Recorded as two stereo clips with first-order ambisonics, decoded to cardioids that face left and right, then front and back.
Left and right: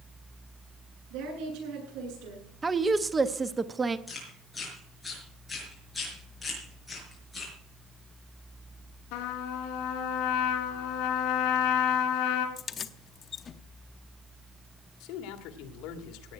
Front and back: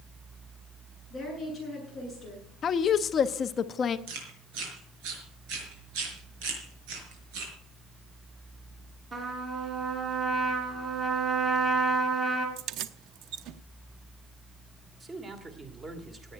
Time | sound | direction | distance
1.1 | a woman speaking | 95° right | 9.5 m
2.6 | a woman speaking | 20° right | 0.6 m
4.1 | chewing | 170° left | 5.5 m
9.1 | a trumpet | 110° left | 2 m
12.6 | keys jangling | 150° left | 0.7 m
15.0 | a man speaking | 110° left | 2.0 m